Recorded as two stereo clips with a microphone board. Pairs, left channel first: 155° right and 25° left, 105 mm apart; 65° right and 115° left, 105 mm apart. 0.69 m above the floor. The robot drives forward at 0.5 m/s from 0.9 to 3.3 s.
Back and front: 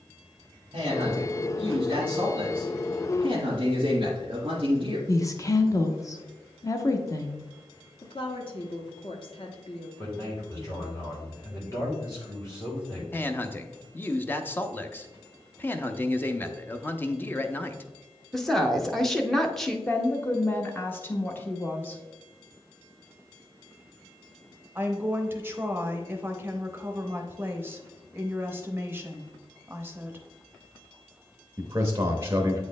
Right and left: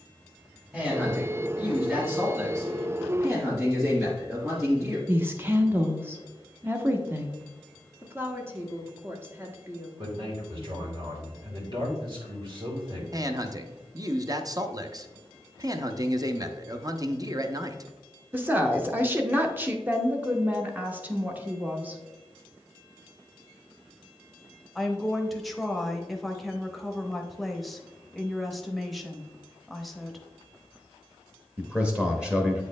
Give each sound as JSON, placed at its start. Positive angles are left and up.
{"t": 0.7, "sound": "a man speaking", "azimuth_deg": 25, "distance_m": 2.5}
{"t": 5.1, "sound": "a woman speaking", "azimuth_deg": 170, "distance_m": 0.8}
{"t": 8.0, "sound": "a woman speaking", "azimuth_deg": 180, "distance_m": 1.1}
{"t": 10.0, "sound": "a man speaking", "azimuth_deg": 145, "distance_m": 3.0}
{"t": 13.1, "sound": "a man speaking", "azimuth_deg": 140, "distance_m": 0.6}
{"t": 18.3, "sound": "a woman speaking", "azimuth_deg": 125, "distance_m": 0.7}
{"t": 19.9, "sound": "a woman speaking", "azimuth_deg": 165, "distance_m": 0.8}
{"t": 24.8, "sound": "a woman speaking", "azimuth_deg": 20, "distance_m": 0.7}
{"t": 31.6, "sound": "a man speaking", "azimuth_deg": 50, "distance_m": 0.7}